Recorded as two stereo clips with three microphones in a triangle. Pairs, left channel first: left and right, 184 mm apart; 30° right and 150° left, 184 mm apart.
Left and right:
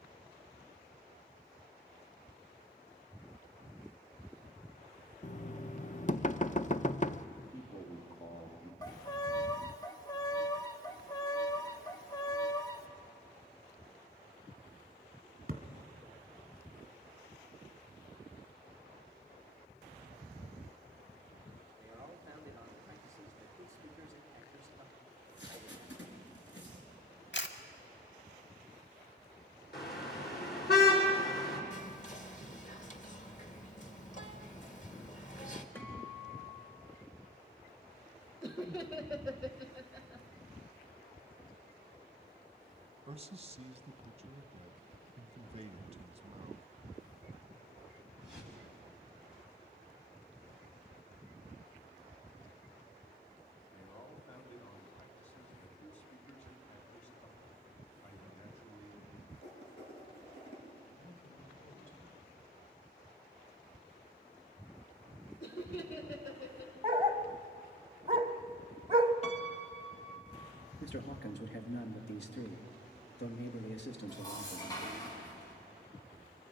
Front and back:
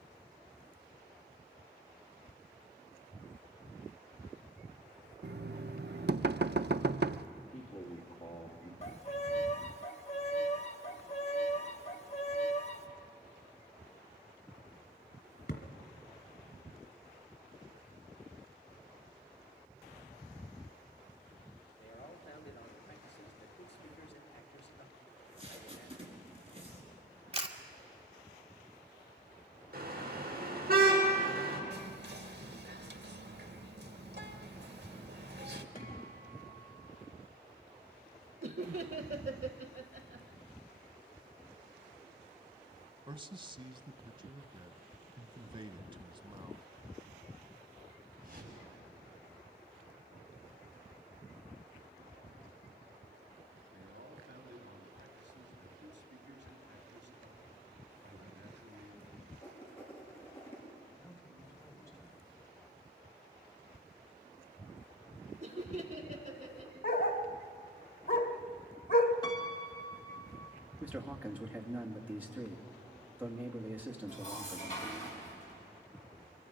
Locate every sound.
5.2 s knocking: 135° left, 0.5 m
7.4 s a man speaking: 20° left, 2 m
8.8 s a violin: 20° left, 1.0 m
15.5 s a thud: 50° right, 2.5 m
21.8 s a man speaking: 15° right, 2 m
25.1 s tape being pulled: 90° left, 4.5 m
27.3 s a camera shutter: 95° left, 1.4 m
29.7 s a car horn: 115° left, 5 m
31.7 s whispering: 135° left, 1.9 m
35.8 s a guitar: 10° left, 4.5 m
38.4 s laughter: straight behind, 0.8 m
43.1 s a man speaking: 145° right, 0.6 m
48.2 s a whoosh: 110° left, 5.5 m
53.7 s a man speaking: 140° left, 3 m
59.4 s writing: 30° left, 7 m
60.9 s a man speaking: 45° left, 3 m
65.4 s laughter: 100° left, 4.5 m
66.8 s a dog barking: 30° right, 1.5 m
69.2 s a piano: 35° left, 1.4 m
70.8 s a man speaking: 70° left, 2.5 m
74.1 s dishes clattering: 20° left, 7 m